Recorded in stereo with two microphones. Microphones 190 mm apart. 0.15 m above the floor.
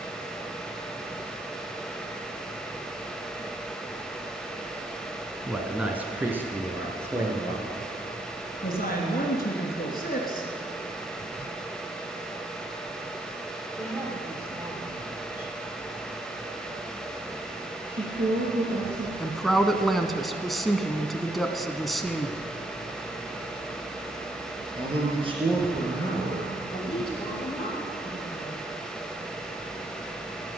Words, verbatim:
What a nice priestly uh, flame rock. Messiah one to control six. And proud Atlantis was sinking into the depths of the sea. Although he swore for her,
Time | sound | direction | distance
5.5 | a man speaking | 5° right (ahead or behind) | 1.5 m
8.6 | a woman speaking | 50° left (ahead or behind) | 2.5 m
13.8 | a woman speaking | 30° right (ahead or behind) | 3 m
17.9 | a woman speaking | 65° right (ahead or behind) | 3 m
19.2 | a woman speaking | centre (ahead or behind) | 1.0 m
24.8 | a man speaking | 25° right (ahead or behind) | 3.5 m
26.7 | a woman speaking | 25° left (ahead or behind) | 6.5 m